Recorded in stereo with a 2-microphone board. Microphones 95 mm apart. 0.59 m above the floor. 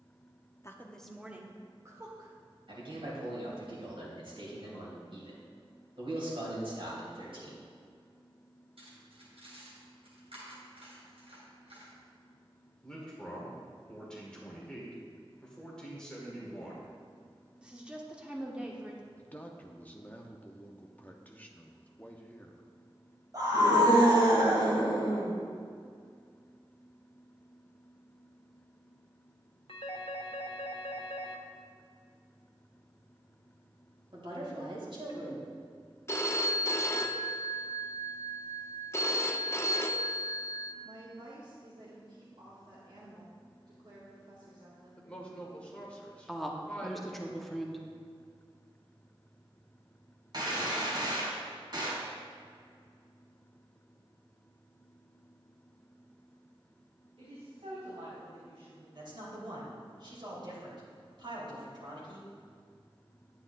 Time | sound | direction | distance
0.6 | a woman speaking | 30° left (ahead or behind) | 0.7 m
2.7 | a man speaking | 60° right (ahead or behind) | 3 m
8.8 | cutlery clinking | 85° right | 3 m
12.8 | a man speaking | 5° left (ahead or behind) | 1.8 m
17.6 | a woman speaking | 10° right (ahead or behind) | 1.1 m
19.2 | a man speaking | 15° left (ahead or behind) | 0.7 m
23.3 | a scream | 40° right (ahead or behind) | 3 m
29.7 | a phone ringing | 70° left (ahead or behind) | 0.9 m
34.1 | a woman speaking | 60° right (ahead or behind) | 3 m
36.1 | a phone ringing | 25° left (ahead or behind) | 0.6 m
40.8 | a woman speaking | 55° right (ahead or behind) | 1.9 m
45.0 | a woman speaking | 10° left (ahead or behind) | 1.8 m
46.3 | a woman speaking | centre (ahead or behind) | 0.9 m
50.3 | a gunshot | 50° right (ahead or behind) | 1.9 m
57.2 | a woman speaking | 75° right (ahead or behind) | 3 m
59.0 | a man speaking | 55° right (ahead or behind) | 3 m